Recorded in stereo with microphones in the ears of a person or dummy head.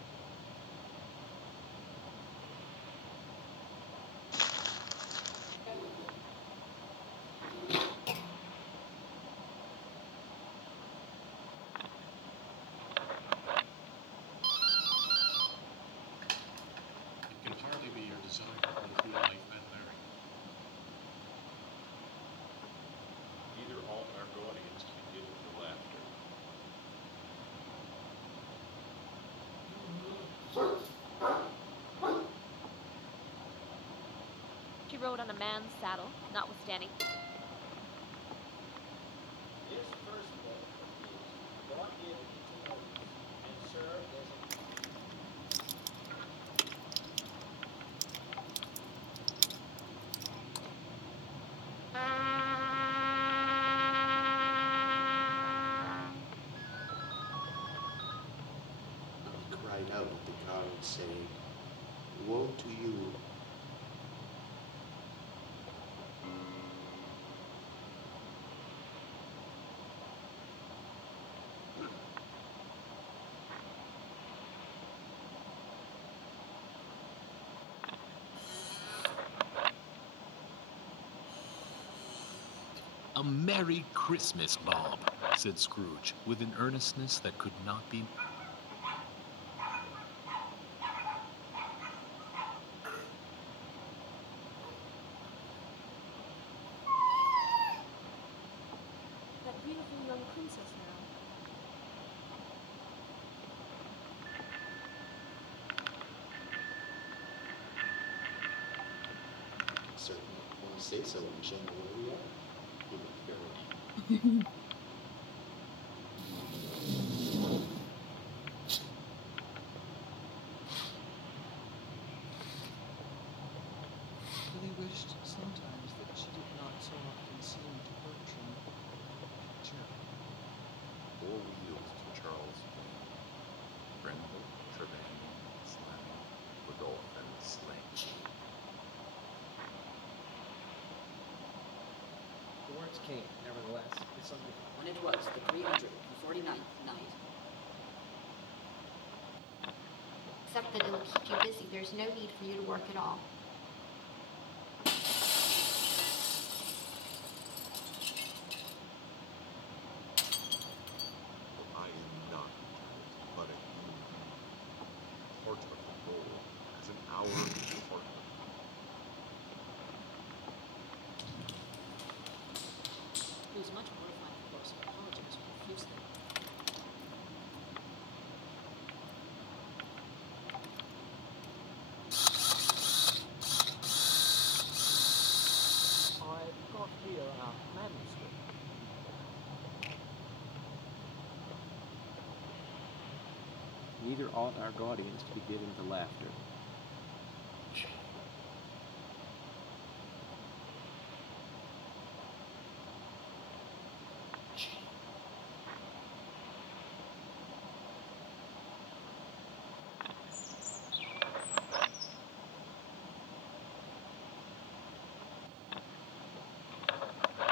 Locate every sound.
4.3 s crumpling: 15° left (ahead or behind), 0.5 m
5.7 s a drawer: 30° left (ahead or behind), 8 m
8.1 s a clunk: 55° left (ahead or behind), 1.8 m
14.4 s a doorbell: 40° right (ahead or behind), 1.1 m
17.3 s a man speaking: 55° right (ahead or behind), 5 m
23.5 s a man speaking: 5° right (ahead or behind), 6.5 m
29.7 s a dog barking: centre (ahead or behind), 6 m
34.9 s a woman speaking: 5° left (ahead or behind), 0.5 m
37.0 s a guitar: centre (ahead or behind), 6.5 m
39.6 s a man speaking: 40° left (ahead or behind), 7 m
44.5 s crushing: 45° right (ahead or behind), 1.7 m
50.5 s a splash: 60° left (ahead or behind), 1.7 m
51.9 s a trumpet: centre (ahead or behind), 2 m
56.5 s a ringtone: 20° right (ahead or behind), 7.5 m
59.2 s a man speaking: 30° right (ahead or behind), 5.5 m
66.2 s a piano: 65° left (ahead or behind), 3 m
71.7 s a cough: 75° left (ahead or behind), 1.3 m
78.3 s a squeak: 20° left (ahead or behind), 4.5 m
83.2 s a man speaking: 90° left, 0.7 m
88.2 s a dog barking: 15° right (ahead or behind), 7 m
92.8 s a baby crying: 10° right (ahead or behind), 9 m
99.4 s a woman speaking: 80° left, 2.5 m
104.3 s a bicycle bell: 70° right (ahead or behind), 2.5 m
110.0 s a man speaking: 25° left (ahead or behind), 5.5 m
114.0 s a giggle: 55° left (ahead or behind), 0.6 m
116.2 s tape being pulled: 30° right (ahead or behind), 1.7 m
120.7 s keys jangling: 50° left (ahead or behind), 9.5 m
124.5 s a woman speaking: 20° left (ahead or behind), 1.8 m
131.2 s a man speaking: 60° left (ahead or behind), 2.0 m
137.9 s whispering: 80° left, 4 m
142.7 s a man speaking: 5° right (ahead or behind), 2 m
144.8 s a man speaking: 45° left (ahead or behind), 5 m
150.5 s a woman speaking: 50° left (ahead or behind), 8 m
154.8 s breaking glass: 30° left (ahead or behind), 0.9 m
160.2 s breaking glass: 50° left (ahead or behind), 3.5 m
161.6 s a man speaking: 80° right, 1.2 m
167.2 s a zipper: 45° left (ahead or behind), 3.5 m
171.2 s running footsteps: 30° left (ahead or behind), 2.5 m; by 173.4 s 65° left (ahead or behind), 3.5 m
173.5 s a woman speaking: 45° right (ahead or behind), 3.5 m
176.1 s crushing: 75° left (ahead or behind), 5 m
182.1 s a drill: 65° left (ahead or behind), 3.5 m
186.2 s a man speaking: 15° right (ahead or behind), 0.7 m
189.8 s a finger snap: 40° left (ahead or behind), 9 m
194.0 s a man speaking: 20° left (ahead or behind), 0.7 m
197.7 s whispering: 15° left (ahead or behind), 1.0 m
204.5 s whispering: 5° right (ahead or behind), 5.5 m
210.3 s a bird: 45° left (ahead or behind), 2.5 m